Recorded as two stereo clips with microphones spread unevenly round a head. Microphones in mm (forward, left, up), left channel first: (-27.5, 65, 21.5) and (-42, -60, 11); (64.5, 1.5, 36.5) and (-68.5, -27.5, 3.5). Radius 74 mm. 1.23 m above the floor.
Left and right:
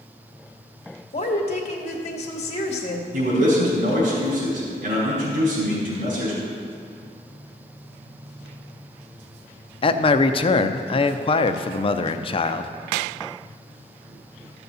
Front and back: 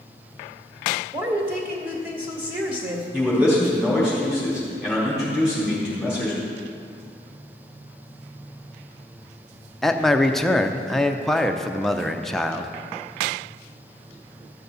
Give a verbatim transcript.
Why are you taking good things so seriously? He would listen to no excuses, and on introducing me to Messrs. At my return, I inquired for the mother and child.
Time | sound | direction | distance
1.1 | a woman speaking | 120° left | 1.2 m
3.1 | a man speaking | 85° right | 4.5 m
9.8 | a man speaking | 110° left | 0.5 m